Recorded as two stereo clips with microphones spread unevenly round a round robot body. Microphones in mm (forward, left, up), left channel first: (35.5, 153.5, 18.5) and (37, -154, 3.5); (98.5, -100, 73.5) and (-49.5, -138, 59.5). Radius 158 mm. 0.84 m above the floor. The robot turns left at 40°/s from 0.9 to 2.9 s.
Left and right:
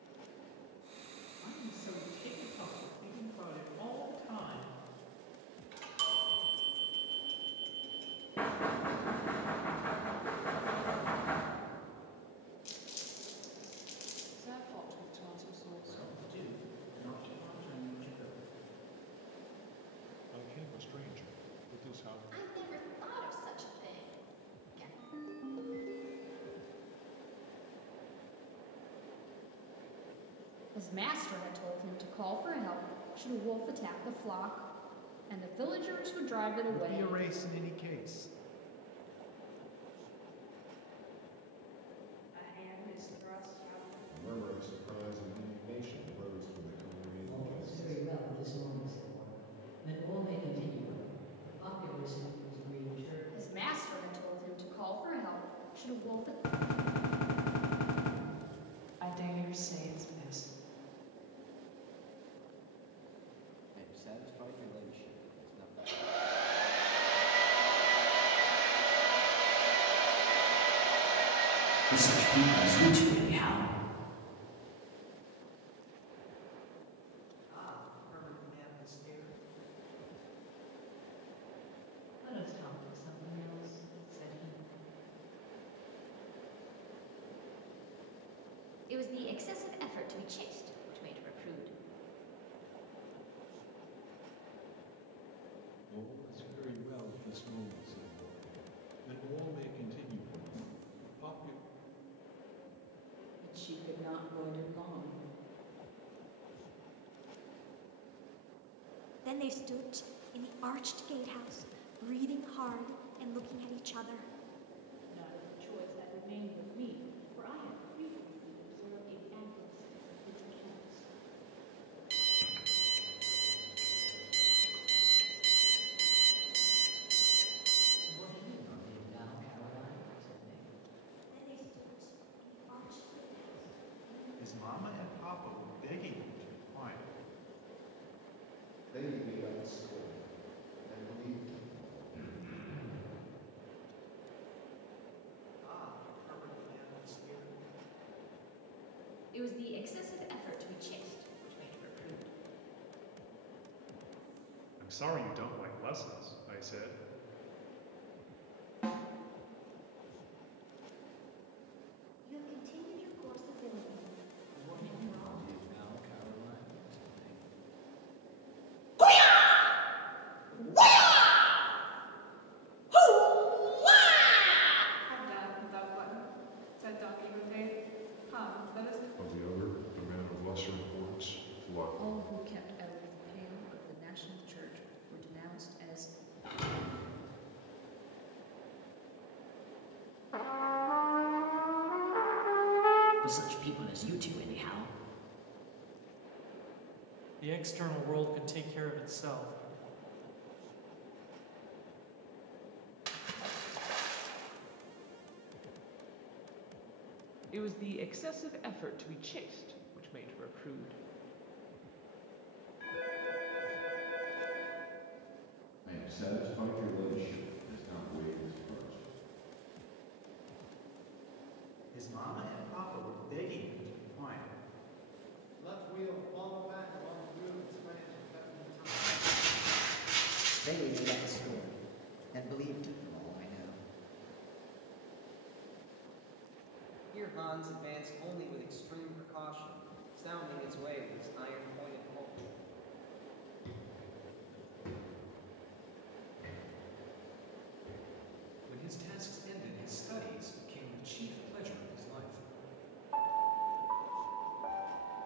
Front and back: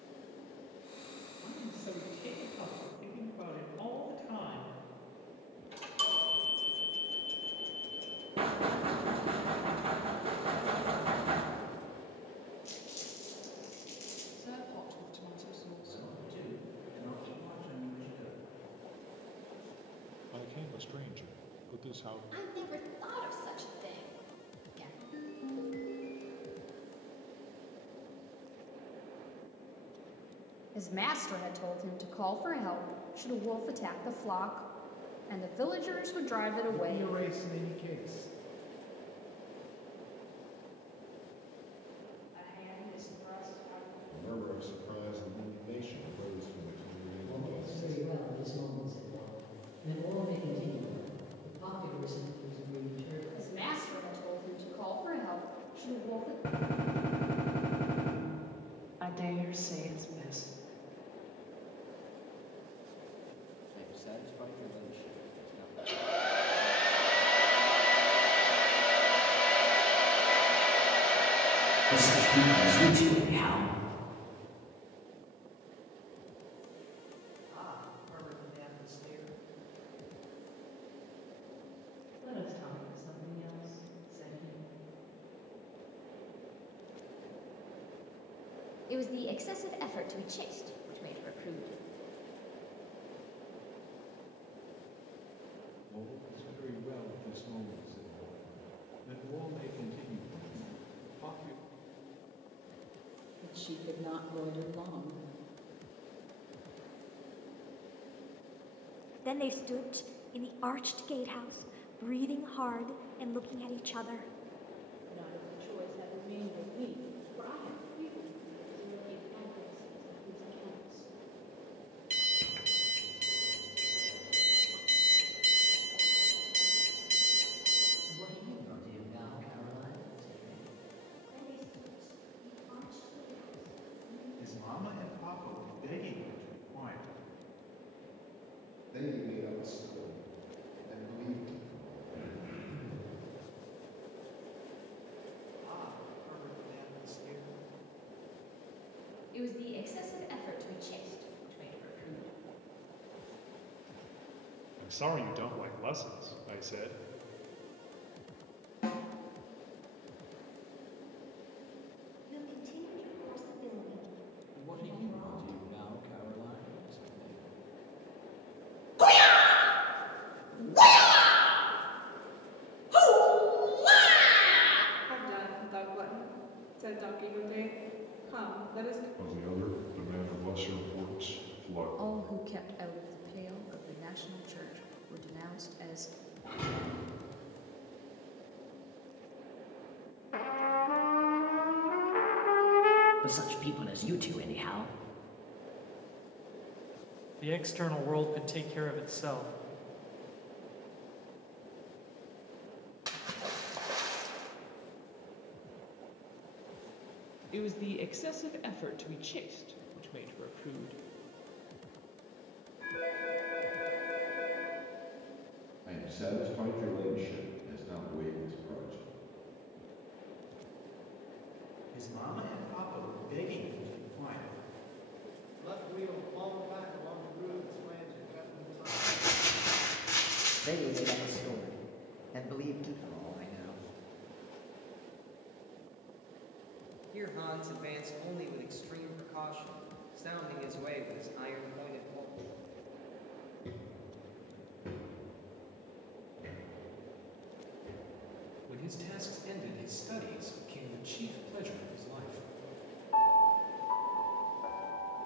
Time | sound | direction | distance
1.4 | a woman speaking | 75° left | 1.8 m
5.7 | a chime | 115° right | 2.0 m
8.4 | knocking | 175° left | 0.6 m
12.7 | crumpling | 65° left | 1.1 m
14.4 | a woman speaking | 10° right | 1.7 m
15.8 | a man speaking | 55° left | 3.5 m
20.3 | a man speaking | 140° right | 0.7 m
22.3 | a woman speaking | 115° right | 2.5 m
25.0 | a ringtone | 10° right | 1.1 m
30.8 | a woman speaking | 45° right | 1.0 m
36.7 | a man speaking | 70° left | 0.6 m
42.3 | a woman speaking | 35° left | 3.5 m
44.1 | a man speaking | 15° right | 4 m
47.2 | a man speaking | 65° left | 4 m
53.3 | a woman speaking | 70° left | 2.0 m
56.4 | a gunshot | 65° left | 0.7 m
59.0 | a woman speaking | 90° right | 2 m
63.7 | a man speaking | 30° right | 1.3 m
65.8 | a hair dryer | 70° right | 2 m
71.9 | a man speaking | 90° left | 2.5 m
77.5 | a man speaking | 140° left | 2.5 m
82.2 | a woman speaking | 95° left | 4 m
88.9 | a woman speaking | 55° right | 1.0 m
95.9 | a man speaking | 90° left | 1.0 m
100.5 | a snare drum | 80° left | 4 m
103.4 | a woman speaking | 120° right | 1.6 m
109.2 | a woman speaking | 70° right | 0.7 m
115.1 | a woman speaking | 120° right | 3 m
122.1 | an alarm clock | 125° right | 0.8 m
128.1 | a man speaking | 160° left | 2 m
131.3 | a woman speaking | 125° left | 1.3 m
134.4 | a man speaking | 60° left | 1.3 m
138.9 | a man speaking | 175° left | 2 m
142.1 | throat clearing | 120° left | 2.5 m
145.6 | a man speaking | 135° right | 1.5 m
149.3 | a woman speaking | 45° left | 1.7 m
154.8 | a man speaking | 140° right | 0.9 m
158.8 | a snare drum | 5° left | 1.3 m
162.2 | a woman speaking | 5° right | 4 m
164.5 | a man speaking | 40° right | 1.8 m
169.0 | a shout | 20° left | 1.7 m
175.1 | a woman speaking | 110° right | 3 m
179.2 | a man speaking | 145° left | 1.2 m
182.0 | a woman speaking | 120° right | 1.1 m
186.4 | a thud | 85° left | 1.5 m
190.3 | a trumpet | 15° left | 0.5 m
193.2 | a man speaking | 65° right | 1.2 m
197.4 | a man speaking | 70° right | 1.1 m
203.1 | a splash | 100° right | 1.1 m
207.5 | a woman speaking | straight ahead | 0.6 m
212.8 | a phone ringing | 80° left | 3.5 m
215.8 | a man speaking | 115° left | 1.3 m
221.9 | a man speaking | 10° left | 3.5 m
225.6 | a man speaking | 145° left | 3.5 m
228.8 | crumpling | 55° right | 1.6 m
230.6 | a man speaking | 90° left | 0.9 m
237.1 | a man speaking | 160° right | 1.1 m
242.4 | footsteps | 125° left | 1.8 m
248.7 | a man speaking | 140° right | 2.5 m
253.1 | a piano | 15° right | 1.2 m